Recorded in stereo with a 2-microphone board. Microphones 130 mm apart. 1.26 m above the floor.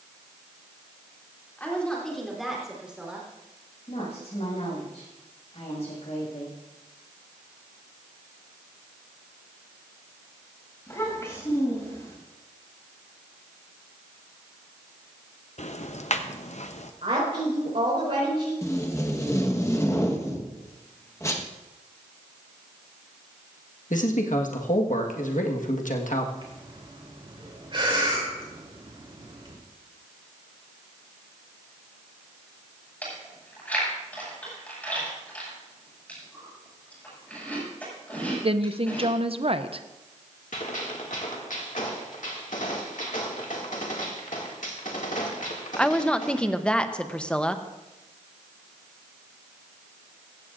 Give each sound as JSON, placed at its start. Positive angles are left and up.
{"t": 1.6, "sound": "a woman speaking", "side_deg": 15, "distance_m": 3.0}
{"t": 3.9, "sound": "a woman speaking", "side_deg": 55, "distance_m": 7.0}
{"t": 10.9, "sound": "a child speaking", "side_deg": 25, "distance_m": 7.0}
{"t": 15.6, "sound": "ticking", "side_deg": 60, "distance_m": 0.7}
{"t": 17.0, "sound": "a woman speaking", "side_deg": -55, "distance_m": 5.0}
{"t": 18.6, "sound": "tape being pulled", "side_deg": 20, "distance_m": 1.3}
{"t": 23.9, "sound": "a man speaking", "side_deg": 85, "distance_m": 1.5}
{"t": 26.4, "sound": "breathing", "side_deg": -40, "distance_m": 3.0}
{"t": 33.0, "sound": "chewing", "side_deg": 10, "distance_m": 7.5}
{"t": 38.4, "sound": "a woman speaking", "side_deg": -45, "distance_m": 0.6}
{"t": 40.5, "sound": "a gunshot", "side_deg": 80, "distance_m": 2.0}
{"t": 45.8, "sound": "a woman speaking", "side_deg": 10, "distance_m": 0.8}